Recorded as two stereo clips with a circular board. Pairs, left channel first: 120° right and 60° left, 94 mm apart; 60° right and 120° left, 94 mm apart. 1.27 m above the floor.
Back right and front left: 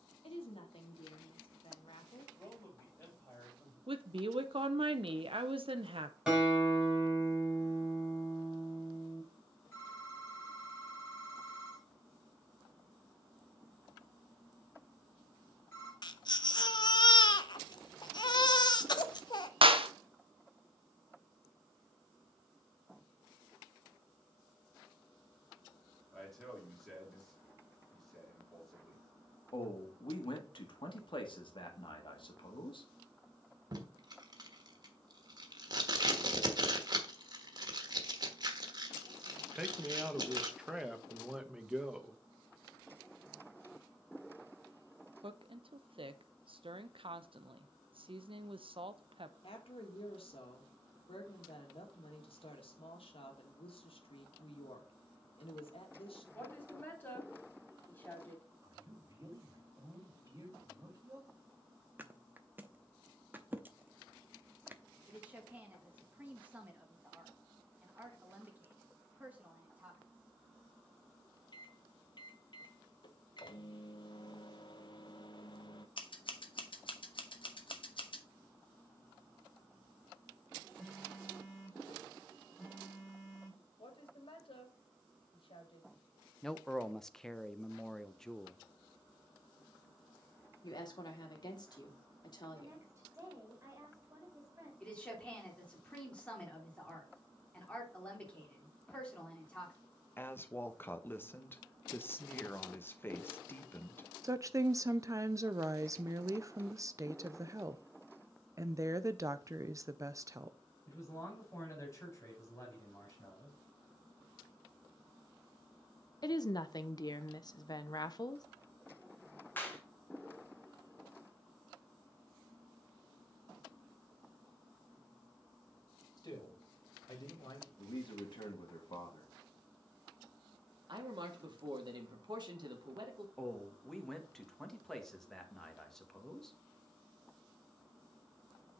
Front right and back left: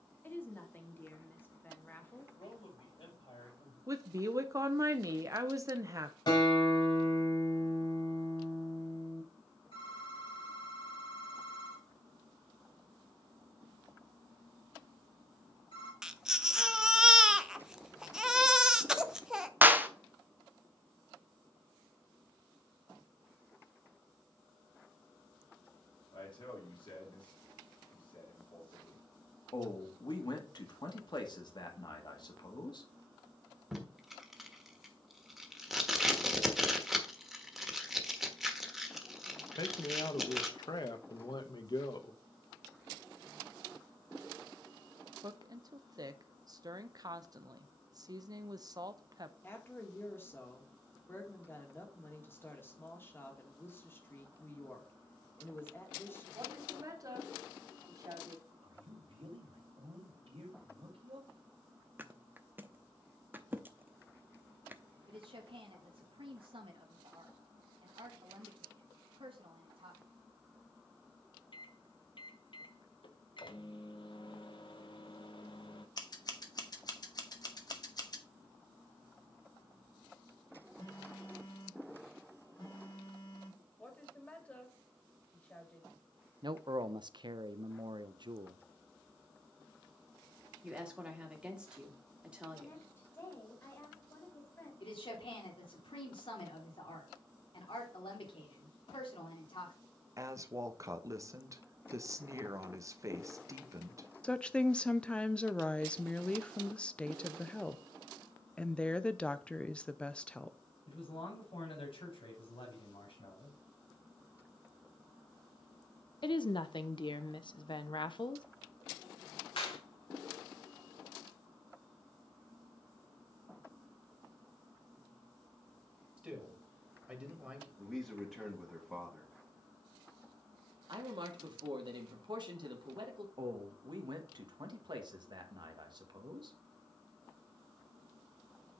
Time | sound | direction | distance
0.2 | a woman speaking | 130° right | 1.7 m
2.4 | a man speaking | 55° right | 5.5 m
3.9 | a woman speaking | 65° left | 0.6 m
6.3 | a guitar | 25° right | 4.5 m
9.7 | a phone ringing | 55° right | 5 m
16.0 | a baby crying | 160° right | 0.6 m
19.6 | a clap | 50° left | 0.7 m
26.1 | a man speaking | 35° right | 2.5 m
29.5 | a man speaking | 95° right | 1.7 m
33.7 | tape being pulled | 30° left | 1.4 m
39.5 | a man speaking | 25° right | 0.9 m
45.2 | a woman speaking | 75° left | 0.7 m
49.4 | a woman speaking | 125° right | 1.8 m
56.3 | a woman speaking | 170° left | 3 m
58.6 | a man speaking | 105° left | 2.5 m
62.0 | a thud | 90° left | 0.7 m
65.1 | a woman speaking | 130° left | 2 m
71.5 | a microwave | 85° right | 0.8 m
76.0 | scissors | 100° right | 1.1 m
80.8 | a phone buzzing | 30° right | 3 m
83.8 | a woman speaking | 135° right | 2 m
86.4 | a man speaking | 155° left | 0.6 m
90.6 | a woman speaking | 160° right | 2 m
92.5 | a woman speaking | 10° right | 2.5 m
94.8 | a woman speaking | 45° right | 3 m
100.2 | a woman speaking | 175° left | 0.8 m
104.2 | a woman speaking | 15° left | 0.6 m
110.9 | a man speaking | 65° right | 4.5 m
116.2 | a woman speaking | 85° right | 0.6 m
119.6 | a clap | 50° right | 2 m
126.2 | a man speaking | 165° right | 2.5 m
127.8 | a man speaking | 155° right | 1.8 m
130.9 | a man speaking | 90° left | 1.5 m
133.4 | a man speaking | 155° left | 1.5 m